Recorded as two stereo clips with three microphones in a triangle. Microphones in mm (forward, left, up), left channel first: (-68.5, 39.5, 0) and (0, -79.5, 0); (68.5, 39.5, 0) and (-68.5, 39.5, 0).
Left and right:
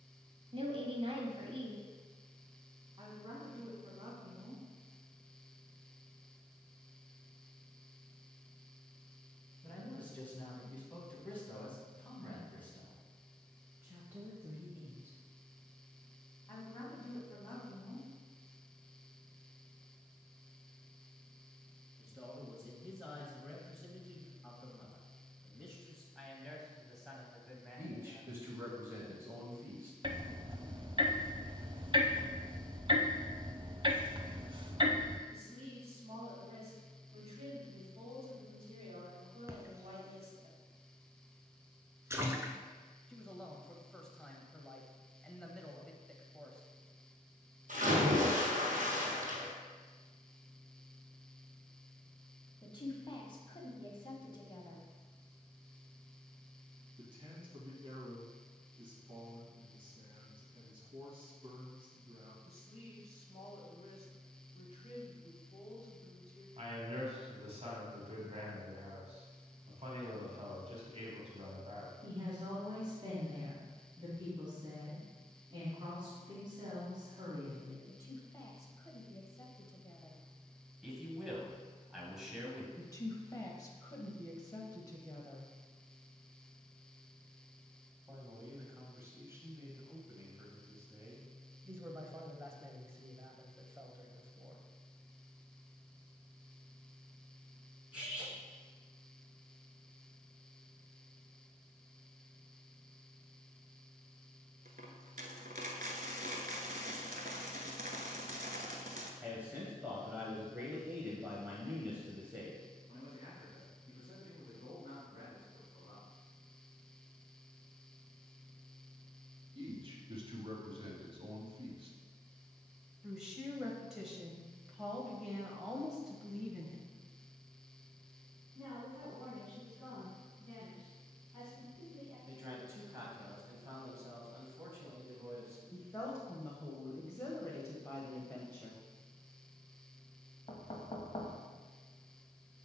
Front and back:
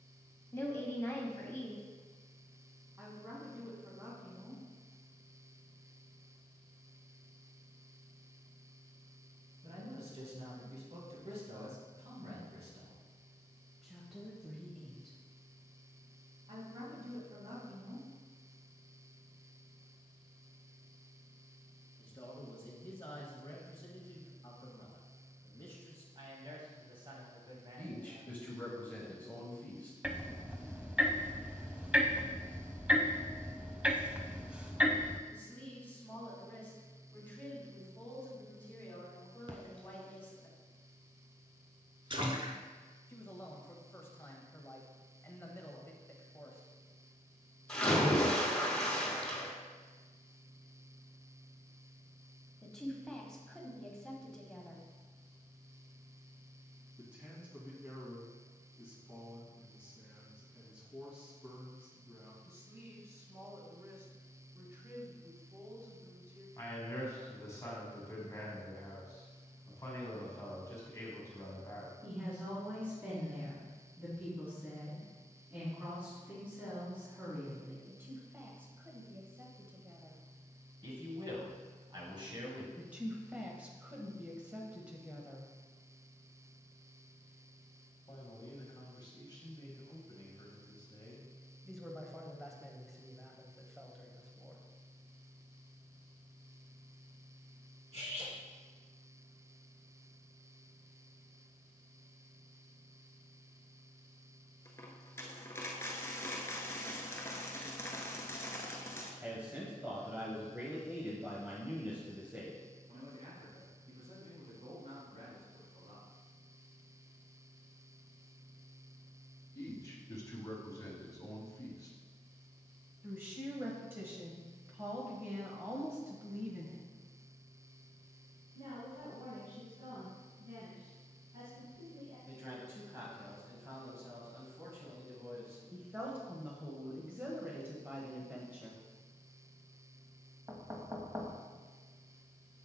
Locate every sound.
0.5 s a woman speaking: 60° right, 1.2 m
3.0 s a woman speaking: 110° right, 2 m
9.6 s a man speaking: 165° right, 2 m
13.8 s a woman speaking: 90° right, 1.3 m
16.5 s a woman speaking: 170° right, 2 m
22.0 s a man speaking: 35° left, 1.1 m
26.1 s a man speaking: 150° right, 1.7 m
27.8 s a man speaking: 45° right, 1.1 m
30.0 s ticking: 100° right, 0.5 m
35.3 s a woman speaking: 70° right, 2 m
39.5 s a splash: 130° right, 0.7 m
43.1 s a man speaking: 45° left, 1.0 m
47.7 s a splash: 80° right, 2.0 m
52.6 s a woman speaking: 85° left, 1.2 m
57.0 s a man speaking: 100° right, 1.9 m
62.4 s a woman speaking: 120° left, 1.3 m
66.6 s a man speaking: 60° right, 1.8 m
72.0 s a woman speaking: 105° right, 2.5 m
77.9 s a woman speaking: 130° left, 1.0 m
80.8 s a man speaking: 145° right, 1.7 m
82.8 s a woman speaking: 115° left, 1.0 m
88.1 s a man speaking: 10° right, 1.4 m
91.7 s a man speaking: 85° right, 0.9 m
97.9 s cutlery clinking: 140° right, 2 m
104.7 s a dropped coin: 70° right, 0.9 m
109.2 s a man speaking: 120° right, 1.1 m
112.8 s a man speaking: 165° left, 3 m
119.5 s a man speaking: 50° right, 1.2 m
123.0 s a woman speaking: 140° right, 1.4 m
128.6 s a woman speaking: 155° right, 3 m
132.3 s a man speaking: 120° right, 2.0 m
135.7 s a woman speaking: 135° left, 0.9 m
140.5 s knocking: 120° left, 0.9 m